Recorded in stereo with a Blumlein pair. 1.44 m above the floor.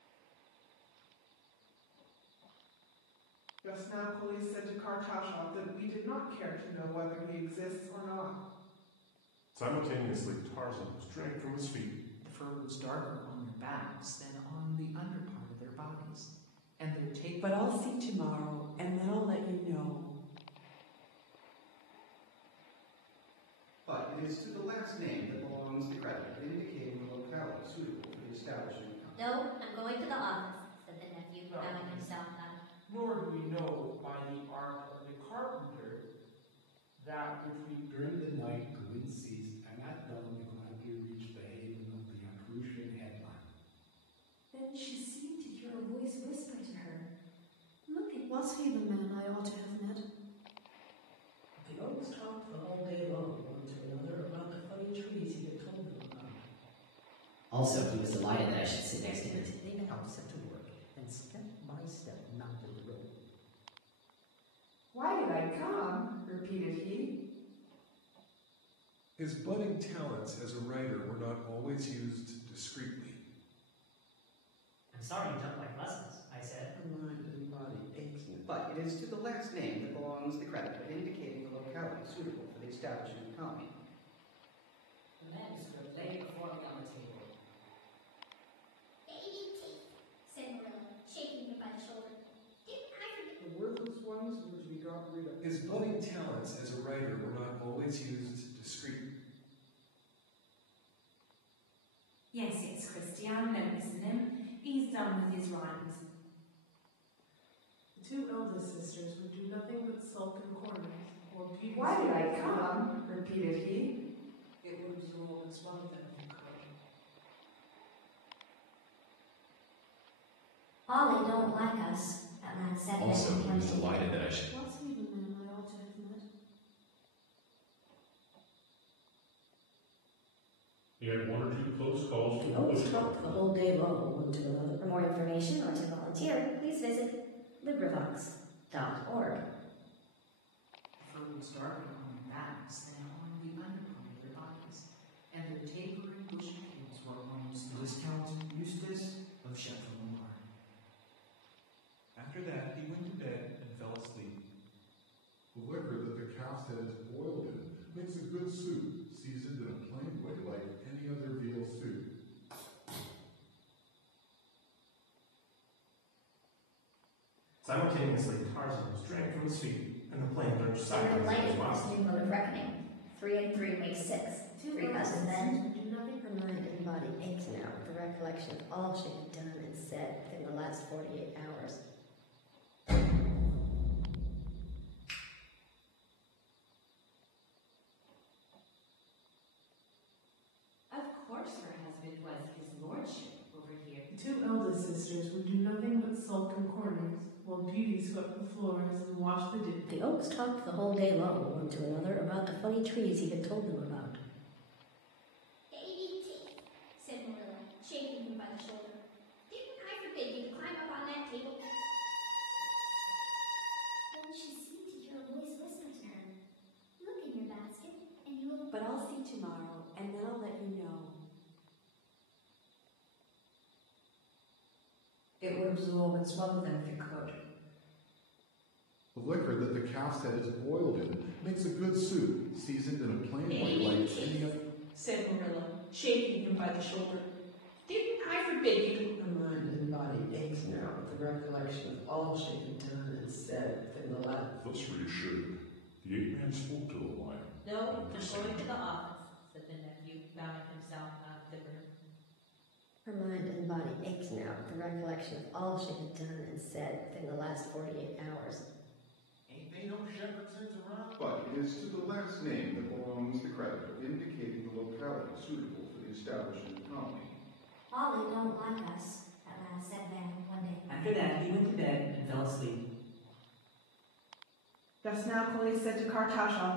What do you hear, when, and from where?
3.6 s a woman speaking: 55° left, 0.6 m
9.6 s a man speaking: 40° left, 0.8 m
12.2 s a woman speaking: 40° right, 0.6 m
17.4 s a woman speaking: 10° left, 0.7 m
23.9 s a man speaking: 55° right, 1.1 m
29.2 s a woman speaking: 35° right, 0.8 m
31.5 s a man speaking: 15° right, 1.8 m
37.9 s a man speaking: 15° right, 1.4 m
44.5 s a woman speaking: 15° right, 1.3 m
48.3 s a woman speaking: 50° right, 0.5 m
51.6 s a woman speaking: 15° right, 1.7 m
57.5 s a man speaking: 45° right, 1.2 m
59.6 s a man speaking: 40° left, 0.6 m
64.9 s a woman speaking: 15° left, 1.3 m
69.2 s a man speaking: 5° right, 0.7 m
74.9 s a man speaking: 30° right, 1.1 m
76.8 s a woman speaking: 20° left, 0.7 m
78.5 s a man speaking: 15° right, 0.8 m
85.2 s a man speaking: 70° right, 0.8 m
89.1 s a woman speaking: 40° left, 1.7 m
93.4 s a woman speaking: 15° left, 0.7 m
95.4 s a man speaking: 15° right, 1.2 m
102.3 s a woman speaking: 45° left, 1.3 m
108.0 s a woman speaking: 65° left, 0.9 m
111.8 s a woman speaking: 25° right, 1.3 m
114.6 s a woman speaking: 60° right, 0.8 m
120.9 s a woman speaking: 15° left, 1.5 m
123.0 s a man speaking: 15° right, 0.9 m
124.5 s a woman speaking: 5° right, 0.5 m
131.0 s a man speaking: 20° right, 1.3 m
132.3 s a woman speaking: 55° left, 0.7 m
134.8 s a woman speaking: 20° right, 0.9 m
141.0 s a woman speaking: 55° right, 0.7 m
147.7 s a man speaking: 55° right, 0.9 m
152.2 s a man speaking: 45° right, 0.7 m
155.6 s a man speaking: 35° right, 1.4 m
162.5 s writing: 30° right, 1.0 m
167.6 s a man speaking: 10° left, 1.3 m
170.9 s a woman speaking: 20° left, 1.3 m
174.5 s a woman speaking: 5° right, 1.3 m
176.2 s a woman speaking: 25° left, 0.6 m
182.9 s an explosion: 10° left, 1.6 m
185.1 s a finger snap: 10° right, 0.9 m
190.9 s a woman speaking: 10° left, 1.2 m
194.1 s a woman speaking: 40° right, 1.2 m
199.8 s a woman speaking: 20° right, 0.6 m
205.7 s a woman speaking: 5° right, 1.5 m
211.6 s a violin: 55° left, 1.2 m
214.1 s a woman speaking: 25° left, 1.4 m
218.7 s a woman speaking: 15° right, 0.7 m
225.4 s a woman speaking: 30° left, 1.7 m
229.2 s a man speaking: 5° left, 0.6 m
233.5 s a woman speaking: 5° right, 1.5 m
239.2 s a woman speaking: 45° left, 1.2 m
244.5 s a man speaking: 20° left, 0.8 m
247.7 s a woman speaking: 10° left, 0.7 m
253.1 s a woman speaking: 10° right, 0.6 m
259.5 s a man speaking: 35° left, 1.7 m
261.2 s a man speaking: 5° left, 1.1 m
267.9 s a woman speaking: 30° right, 1.1 m
270.9 s a man speaking: 20° right, 1.6 m
275.0 s a woman speaking: 15° right, 0.6 m